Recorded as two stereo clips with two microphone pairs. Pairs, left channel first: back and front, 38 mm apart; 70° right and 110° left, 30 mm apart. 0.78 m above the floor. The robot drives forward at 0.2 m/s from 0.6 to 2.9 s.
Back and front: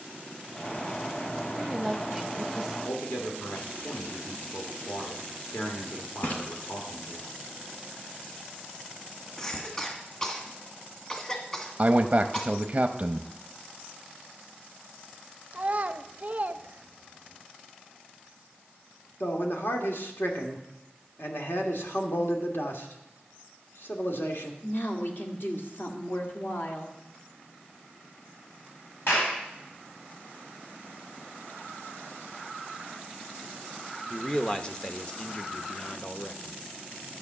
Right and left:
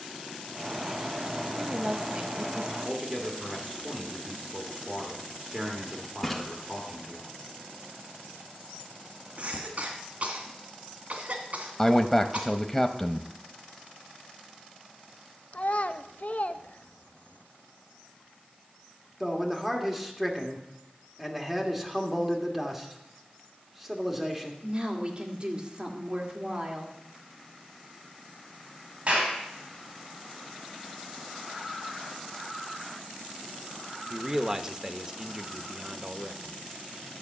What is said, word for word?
Really love questions. Altogether, perhaps twenty of the people spoke of Florida, staring into the fire or talking to it. I went back to tell the captain. So when the heart is stricken and the head is humbled in the dust, civilization. Now we can do something worthwhile. He realizes that he has injured you beyond all reckoning.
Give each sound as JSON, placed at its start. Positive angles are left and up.
{"t": 1.5, "sound": "a woman speaking", "azimuth_deg": 75, "distance_m": 1.0}
{"t": 2.9, "sound": "a man speaking", "azimuth_deg": 175, "distance_m": 1.8}
{"t": 6.2, "sound": "a splash", "azimuth_deg": -150, "distance_m": 1.4}
{"t": 9.4, "sound": "a cough", "azimuth_deg": 110, "distance_m": 1.5}
{"t": 11.8, "sound": "a man speaking", "azimuth_deg": -5, "distance_m": 0.6}
{"t": 15.5, "sound": "a child speaking", "azimuth_deg": -45, "distance_m": 0.6}
{"t": 19.2, "sound": "a man speaking", "azimuth_deg": -165, "distance_m": 1.8}
{"t": 24.6, "sound": "a woman speaking", "azimuth_deg": 165, "distance_m": 1.8}
{"t": 29.1, "sound": "a clap", "azimuth_deg": 155, "distance_m": 4.5}
{"t": 34.1, "sound": "a man speaking", "azimuth_deg": 150, "distance_m": 0.6}